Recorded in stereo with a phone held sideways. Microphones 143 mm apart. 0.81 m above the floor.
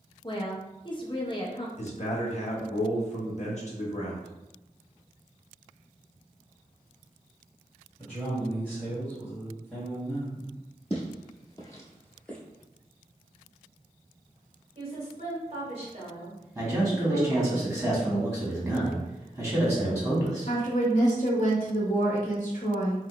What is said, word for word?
Well, he's really a com- His battered hat rolled from the bench to the ground. A drum in these sales was a thing unknown. He was a slim, foppish fellow. I judged Curly's chance of success from the looks of his gun. I should have said it was hopeless. Afterward, Nestor went to the war against Troy.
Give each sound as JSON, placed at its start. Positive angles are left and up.
{"t": 0.2, "sound": "a woman speaking", "side_deg": 30, "distance_m": 0.6}
{"t": 1.8, "sound": "a man speaking", "side_deg": 50, "distance_m": 1.0}
{"t": 8.0, "sound": "a man speaking", "side_deg": -5, "distance_m": 1.5}
{"t": 10.9, "sound": "footsteps", "side_deg": 40, "distance_m": 0.9}
{"t": 14.8, "sound": "a woman speaking", "side_deg": -40, "distance_m": 1.6}
{"t": 16.6, "sound": "a man speaking", "side_deg": -5, "distance_m": 1.0}
{"t": 20.5, "sound": "a woman speaking", "side_deg": 50, "distance_m": 0.9}